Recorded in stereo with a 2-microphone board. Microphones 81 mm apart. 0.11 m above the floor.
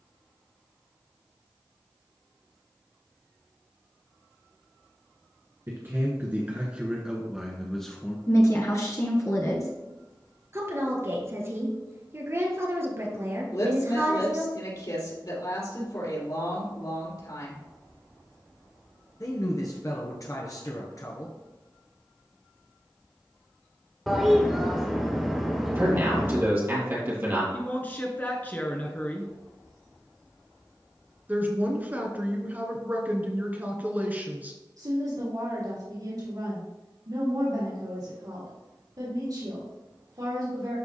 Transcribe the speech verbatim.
It came to the accurate outline of his form. Mitya, how shameful it is. Up an old gate, says he. Your grandfather was a bricklayer. Lips Missus met lips Cogswell... in a kiss that lasted for a long, long time. They knew this fellow would try to stir up trouble. Believe not. Turn now to those affective phenomena. You won't shift that chair in a hurry. There's one factor you haven't reckoned in your calculations. Soon as the water doth begin to run, no more Beneko is it called, but Michio, far as Guverko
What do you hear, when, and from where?
5.7 s a man speaking: 35° right (ahead or behind), 1.5 m; by 8.2 s 10° left (ahead or behind), 1.3 m
8.3 s a woman speaking: 40° left (ahead or behind), 1.5 m
10.5 s a woman speaking: 35° right (ahead or behind), 1.7 m
13.5 s a woman speaking: 55° left (ahead or behind), 3.5 m
19.2 s a man speaking: 45° left (ahead or behind), 1.4 m
24.1 s a toilet flushing: centre (ahead or behind), 1.5 m
25.8 s a man speaking: 30° right (ahead or behind), 2.5 m
27.5 s a man speaking: 25° left (ahead or behind), 1.2 m
31.3 s a woman speaking: 20° right (ahead or behind), 1.1 m
34.8 s a woman speaking: 60° right (ahead or behind), 3.5 m